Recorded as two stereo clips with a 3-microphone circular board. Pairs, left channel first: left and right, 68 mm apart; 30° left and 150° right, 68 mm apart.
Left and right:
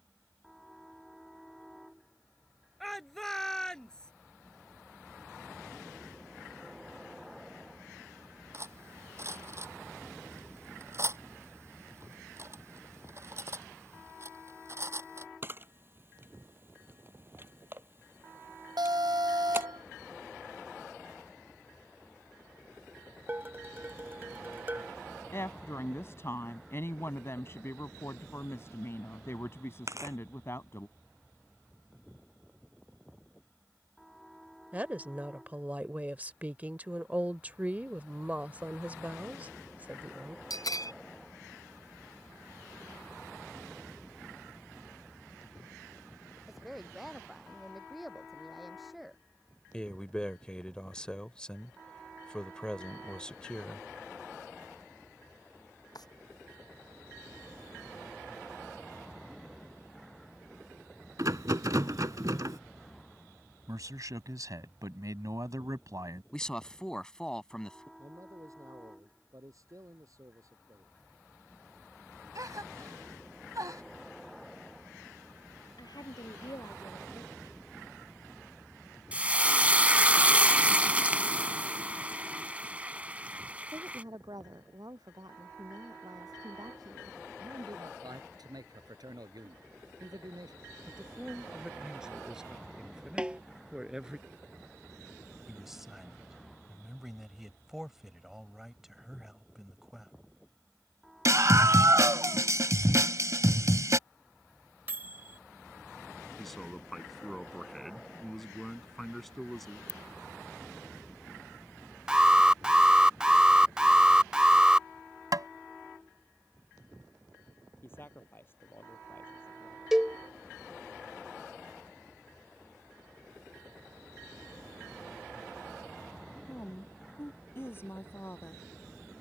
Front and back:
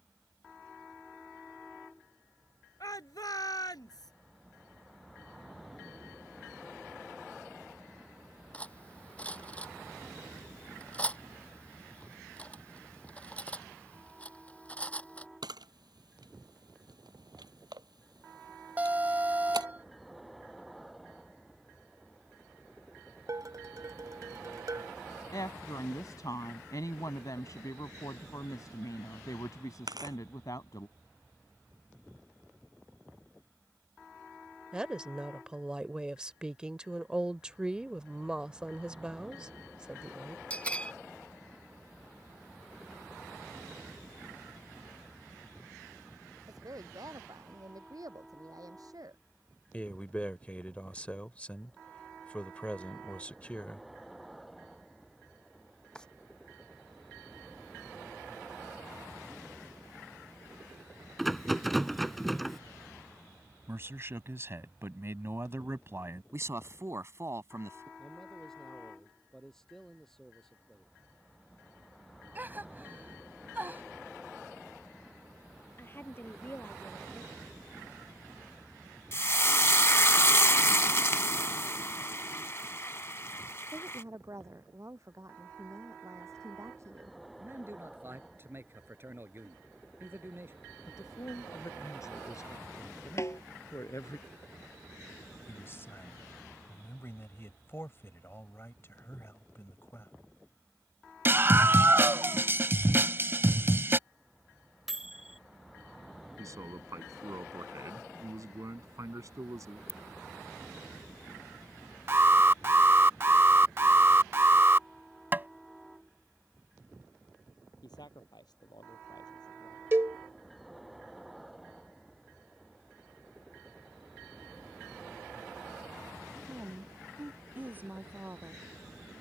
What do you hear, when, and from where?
2.8 s a shout: straight ahead; by 4.1 s 15° left
8.5 s cutlery clinking: 40° right
15.4 s a camera shutter: 145° right
18.8 s an alarm: 85° right
23.3 s dishes clattering: 145° right
25.3 s a woman speaking: 45° left
29.9 s tearing paper: 130° right
34.7 s a woman speaking: 100° right
40.5 s a bell: 100° left
46.5 s a woman speaking: straight behind
49.7 s a man speaking: 45° left
56.0 s a drawer: 110° left
61.2 s a rattle: 60° right
63.7 s a man speaking: 105° right
66.3 s a man speaking: 170° left
68.0 s a man speaking: 55° right
72.3 s a gasp: 95° right
75.8 s a woman speaking: 85° left
79.1 s frying: 20° right
83.7 s a woman speaking: 105° right
87.4 s a man speaking: 95° right
90.9 s a man speaking: 10° right
93.2 s a snare drum: 15° right
95.5 s a man speaking: 5° right
101.2 s a scream: 105° right
104.9 s a microwave: 70° right
106.4 s a man speaking: straight behind
109.9 s a ringtone: 165° left
112.1 s an alarm: 160° right
115.3 s tapping: 95° right
117.8 s a man speaking: 35° left
119.9 s a cowbell: 165° right
126.5 s a woman speaking: 145° left